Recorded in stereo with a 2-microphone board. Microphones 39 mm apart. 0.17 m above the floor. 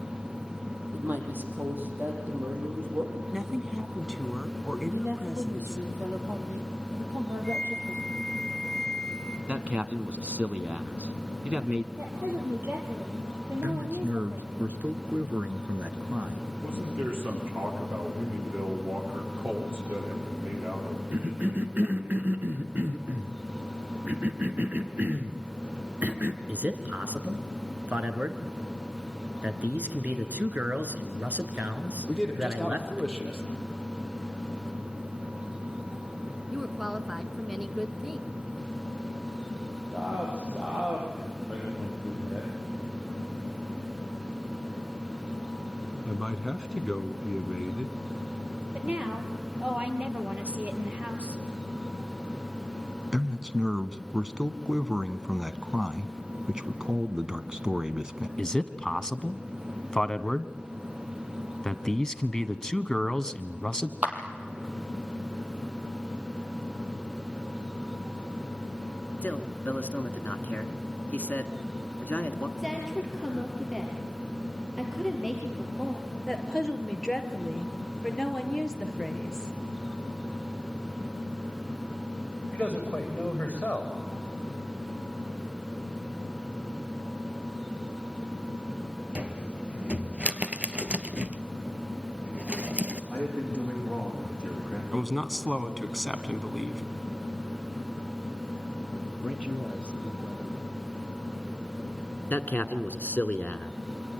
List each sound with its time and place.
0.9 s a woman speaking: 55° right (ahead or behind), 5.5 m
3.3 s a woman speaking: 10° right (ahead or behind), 1.1 m
4.9 s a woman speaking: 75° right (ahead or behind), 5 m
7.4 s a flute: 15° left (ahead or behind), 1.8 m
9.5 s a man speaking: 35° right (ahead or behind), 1.2 m
12.0 s a woman speaking: 70° right (ahead or behind), 3.5 m
13.6 s a man speaking: 50° right (ahead or behind), 1.9 m
16.6 s a man speaking: 75° right (ahead or behind), 9 m
21.1 s a cough: 45° right (ahead or behind), 2 m
26.5 s a man speaking: 45° right (ahead or behind), 2.5 m
32.1 s a man speaking: 5° left (ahead or behind), 5 m
36.5 s a woman speaking: 5° right (ahead or behind), 1.8 m
39.9 s a man speaking: 35° right (ahead or behind), 6.5 m
46.0 s a man speaking: 15° left (ahead or behind), 1.2 m
48.7 s a woman speaking: 40° right (ahead or behind), 3.5 m
53.1 s a man speaking: 20° right (ahead or behind), 1.2 m
58.4 s a man speaking: 15° left (ahead or behind), 1.1 m
64.0 s a clap: 50° right (ahead or behind), 3.5 m
69.2 s a man speaking: 50° left (ahead or behind), 1.8 m
72.6 s a woman speaking: centre (ahead or behind), 3.5 m
76.3 s a woman speaking: 15° left (ahead or behind), 3.5 m
82.5 s a man speaking: 40° left (ahead or behind), 8.5 m
89.2 s a cupboard door: 35° right (ahead or behind), 1.3 m
93.1 s a man speaking: 20° left (ahead or behind), 9.5 m
94.9 s a man speaking: 10° left (ahead or behind), 1.6 m
99.2 s a man speaking: 25° right (ahead or behind), 1.8 m
102.3 s a man speaking: 45° left (ahead or behind), 1.8 m